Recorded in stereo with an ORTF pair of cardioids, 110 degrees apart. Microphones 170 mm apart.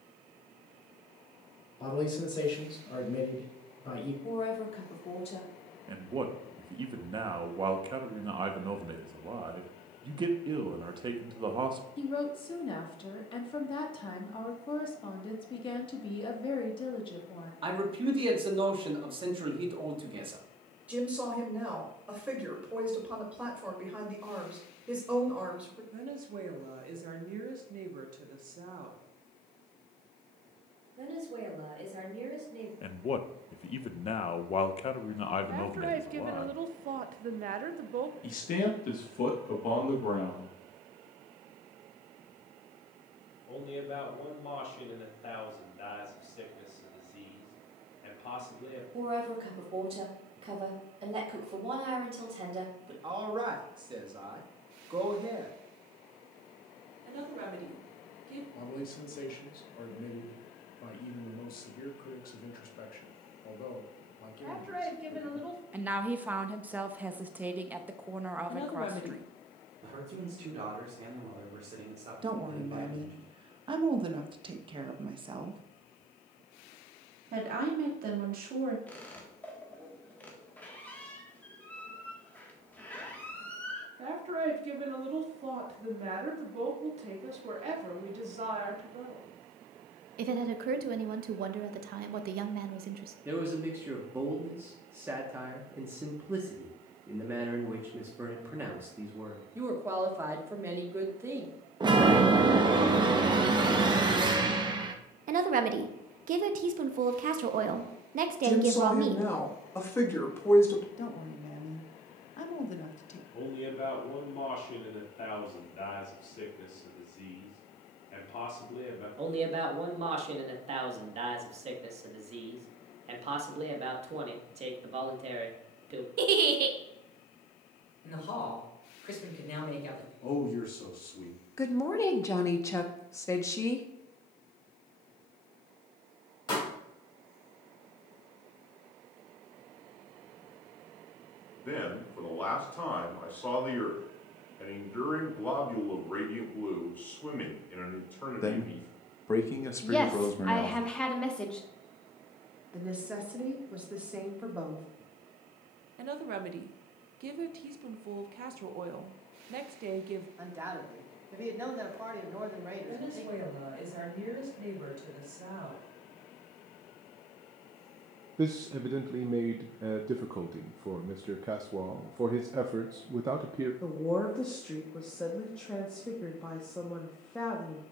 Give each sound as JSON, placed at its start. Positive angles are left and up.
{"t": 1.8, "sound": "a man speaking", "azimuth_deg": 30, "distance_m": 2.5}
{"t": 4.2, "sound": "a woman speaking", "azimuth_deg": 35, "distance_m": 1.7}
{"t": 5.9, "sound": "a man speaking", "azimuth_deg": -30, "distance_m": 0.9}
{"t": 12.0, "sound": "a woman speaking", "azimuth_deg": 30, "distance_m": 1.7}
{"t": 17.6, "sound": "a man speaking", "azimuth_deg": -30, "distance_m": 1.4}
{"t": 20.9, "sound": "a woman speaking", "azimuth_deg": -10, "distance_m": 2.5}
{"t": 25.9, "sound": "a woman speaking", "azimuth_deg": -55, "distance_m": 1.2}
{"t": 31.0, "sound": "a woman speaking", "azimuth_deg": -45, "distance_m": 2.5}
{"t": 32.8, "sound": "a man speaking", "azimuth_deg": 35, "distance_m": 0.7}
{"t": 35.5, "sound": "a woman speaking", "azimuth_deg": -55, "distance_m": 0.6}
{"t": 38.2, "sound": "a man speaking", "azimuth_deg": 55, "distance_m": 1.2}
{"t": 43.5, "sound": "a man speaking", "azimuth_deg": 45, "distance_m": 2.5}
{"t": 48.9, "sound": "a woman speaking", "azimuth_deg": -35, "distance_m": 3.0}
{"t": 53.0, "sound": "a man speaking", "azimuth_deg": -25, "distance_m": 1.6}
{"t": 57.0, "sound": "a woman speaking", "azimuth_deg": -55, "distance_m": 3.0}
{"t": 58.5, "sound": "a man speaking", "azimuth_deg": 60, "distance_m": 1.3}
{"t": 64.4, "sound": "a woman speaking", "azimuth_deg": -5, "distance_m": 3.0}
{"t": 65.7, "sound": "a woman speaking", "azimuth_deg": -10, "distance_m": 0.8}
{"t": 68.5, "sound": "a woman speaking", "azimuth_deg": 35, "distance_m": 0.7}
{"t": 69.8, "sound": "a man speaking", "azimuth_deg": -40, "distance_m": 1.6}
{"t": 72.2, "sound": "a woman speaking", "azimuth_deg": -30, "distance_m": 1.0}
{"t": 77.3, "sound": "a woman speaking", "azimuth_deg": -60, "distance_m": 2.0}
{"t": 78.9, "sound": "a squeak", "azimuth_deg": 10, "distance_m": 1.5}
{"t": 84.0, "sound": "a woman speaking", "azimuth_deg": -40, "distance_m": 2.0}
{"t": 90.2, "sound": "a woman speaking", "azimuth_deg": -65, "distance_m": 0.8}
{"t": 93.2, "sound": "a man speaking", "azimuth_deg": -15, "distance_m": 1.2}
{"t": 99.5, "sound": "a woman speaking", "azimuth_deg": -15, "distance_m": 1.5}
{"t": 101.8, "sound": "a chime", "azimuth_deg": -25, "distance_m": 1.0}
{"t": 105.3, "sound": "a woman speaking", "azimuth_deg": -55, "distance_m": 0.9}
{"t": 108.4, "sound": "a woman speaking", "azimuth_deg": 15, "distance_m": 1.5}
{"t": 111.0, "sound": "a woman speaking", "azimuth_deg": 45, "distance_m": 1.0}
{"t": 113.3, "sound": "a man speaking", "azimuth_deg": 45, "distance_m": 2.5}
{"t": 119.2, "sound": "a man speaking", "azimuth_deg": -40, "distance_m": 1.4}
{"t": 126.2, "sound": "a giggle", "azimuth_deg": -65, "distance_m": 0.9}
{"t": 128.0, "sound": "a man speaking", "azimuth_deg": 55, "distance_m": 3.0}
{"t": 130.2, "sound": "a man speaking", "azimuth_deg": 60, "distance_m": 2.0}
{"t": 131.6, "sound": "a woman speaking", "azimuth_deg": 20, "distance_m": 1.0}
{"t": 136.5, "sound": "a pop", "azimuth_deg": 25, "distance_m": 3.0}
{"t": 141.7, "sound": "a man speaking", "azimuth_deg": 10, "distance_m": 2.5}
{"t": 148.4, "sound": "a man speaking", "azimuth_deg": 15, "distance_m": 1.0}
{"t": 149.8, "sound": "a woman speaking", "azimuth_deg": 5, "distance_m": 1.4}
{"t": 152.7, "sound": "a woman speaking", "azimuth_deg": -10, "distance_m": 1.8}
{"t": 156.0, "sound": "a woman speaking", "azimuth_deg": -65, "distance_m": 0.7}
{"t": 160.4, "sound": "a man speaking", "azimuth_deg": -15, "distance_m": 1.8}
{"t": 162.9, "sound": "a woman speaking", "azimuth_deg": -60, "distance_m": 3.5}
{"t": 168.4, "sound": "a man speaking", "azimuth_deg": -20, "distance_m": 0.5}
{"t": 173.8, "sound": "a woman speaking", "azimuth_deg": 5, "distance_m": 1.1}